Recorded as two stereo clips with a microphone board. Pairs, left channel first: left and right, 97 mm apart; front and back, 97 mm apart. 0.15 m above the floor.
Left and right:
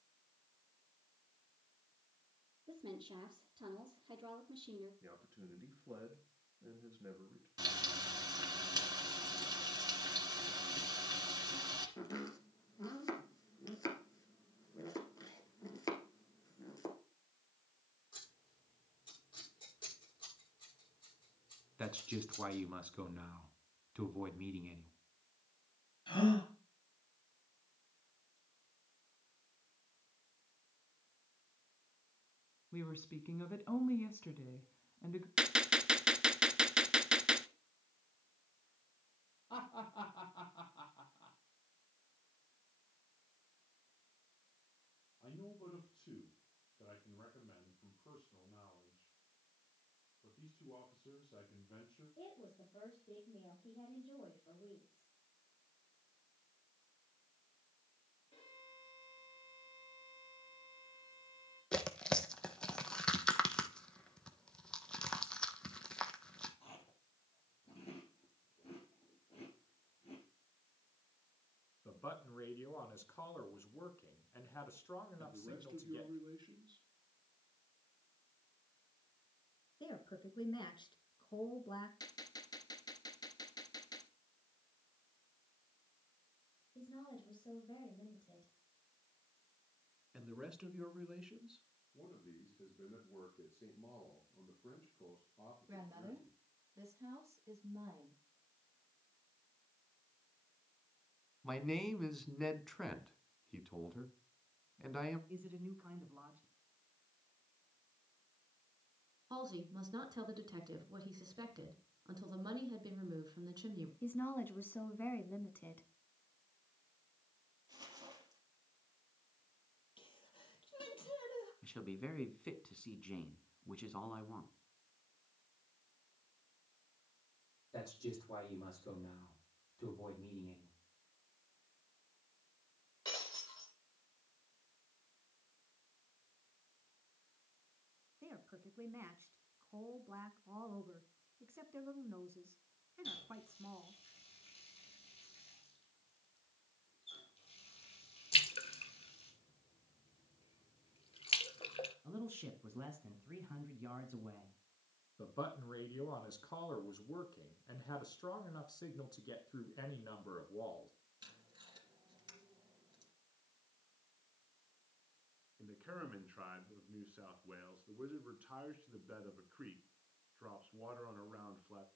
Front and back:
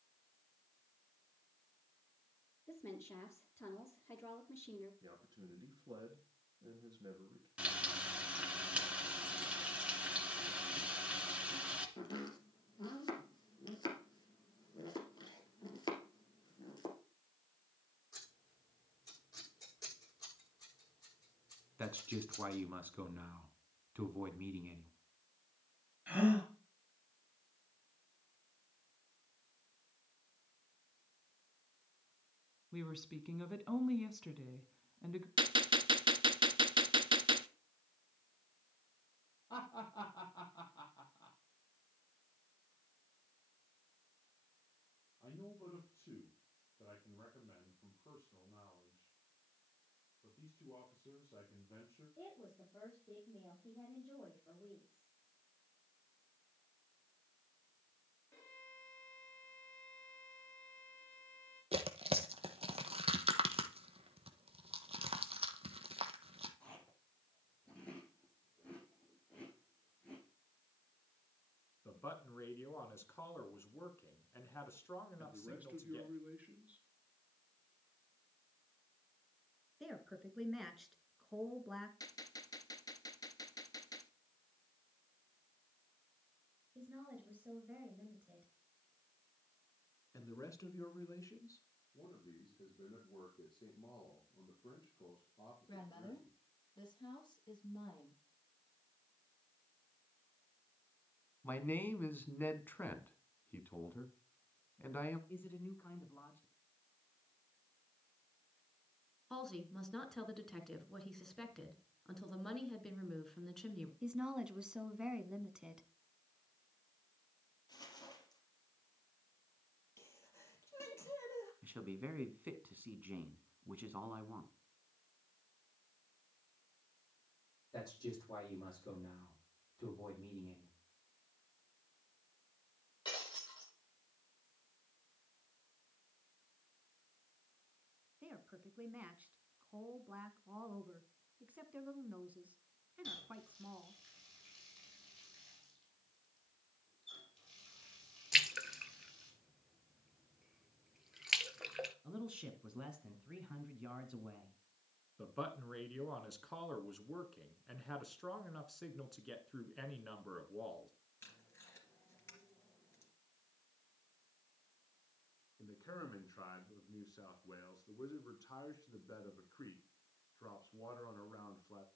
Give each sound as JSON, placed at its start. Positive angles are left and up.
{"t": 2.7, "sound": "a woman speaking", "azimuth_deg": -60, "distance_m": 3.0}
{"t": 5.0, "sound": "a man speaking", "azimuth_deg": -150, "distance_m": 2.0}
{"t": 7.6, "sound": "frying", "azimuth_deg": -105, "distance_m": 2.0}
{"t": 12.0, "sound": "chopping", "azimuth_deg": 40, "distance_m": 2.0}
{"t": 18.1, "sound": "scissors", "azimuth_deg": 50, "distance_m": 8.5}
{"t": 21.8, "sound": "a man speaking", "azimuth_deg": -145, "distance_m": 1.3}
{"t": 26.1, "sound": "a gasp", "azimuth_deg": 105, "distance_m": 3.0}
{"t": 32.7, "sound": "a woman speaking", "azimuth_deg": 95, "distance_m": 1.1}
{"t": 35.4, "sound": "a gunshot", "azimuth_deg": -170, "distance_m": 0.5}
{"t": 39.5, "sound": "laughter", "azimuth_deg": 45, "distance_m": 5.0}
{"t": 45.2, "sound": "a man speaking", "azimuth_deg": 60, "distance_m": 4.0}
{"t": 52.2, "sound": "a woman speaking", "azimuth_deg": 70, "distance_m": 5.0}
{"t": 58.3, "sound": "a violin", "azimuth_deg": 65, "distance_m": 6.0}
{"t": 61.7, "sound": "tearing paper", "azimuth_deg": 170, "distance_m": 1.1}
{"t": 66.6, "sound": "chewing", "azimuth_deg": 75, "distance_m": 7.0}
{"t": 71.8, "sound": "a man speaking", "azimuth_deg": 45, "distance_m": 2.0}
{"t": 75.2, "sound": "a man speaking", "azimuth_deg": -110, "distance_m": 2.5}
{"t": 79.8, "sound": "a woman speaking", "azimuth_deg": 90, "distance_m": 2.0}
{"t": 82.0, "sound": "a gunshot", "azimuth_deg": 45, "distance_m": 1.0}
{"t": 86.8, "sound": "a woman speaking", "azimuth_deg": 110, "distance_m": 2.5}
{"t": 90.1, "sound": "a man speaking", "azimuth_deg": -10, "distance_m": 1.7}
{"t": 91.9, "sound": "a man speaking", "azimuth_deg": 30, "distance_m": 3.5}
{"t": 95.7, "sound": "a woman speaking", "azimuth_deg": -35, "distance_m": 2.5}
{"t": 101.4, "sound": "a man speaking", "azimuth_deg": 5, "distance_m": 1.2}
{"t": 105.3, "sound": "a man speaking", "azimuth_deg": -35, "distance_m": 1.6}
{"t": 109.3, "sound": "a woman speaking", "azimuth_deg": -85, "distance_m": 2.0}
{"t": 114.0, "sound": "a woman speaking", "azimuth_deg": 110, "distance_m": 1.0}
{"t": 117.7, "sound": "crumpling", "azimuth_deg": -45, "distance_m": 2.5}
{"t": 120.0, "sound": "a sneeze", "azimuth_deg": 60, "distance_m": 4.0}
{"t": 121.6, "sound": "a man speaking", "azimuth_deg": 150, "distance_m": 1.1}
{"t": 127.7, "sound": "a man speaking", "azimuth_deg": 50, "distance_m": 7.0}
{"t": 133.1, "sound": "breaking glass", "azimuth_deg": 40, "distance_m": 6.0}
{"t": 138.2, "sound": "a woman speaking", "azimuth_deg": -120, "distance_m": 1.1}
{"t": 143.0, "sound": "a running tap", "azimuth_deg": 85, "distance_m": 4.0}
{"t": 148.3, "sound": "a splash", "azimuth_deg": 95, "distance_m": 0.8}
{"t": 152.0, "sound": "a man speaking", "azimuth_deg": -110, "distance_m": 1.6}
{"t": 155.2, "sound": "a man speaking", "azimuth_deg": 90, "distance_m": 1.3}
{"t": 161.2, "sound": "tape being pulled", "azimuth_deg": -60, "distance_m": 3.0}
{"t": 165.6, "sound": "a man speaking", "azimuth_deg": -20, "distance_m": 2.0}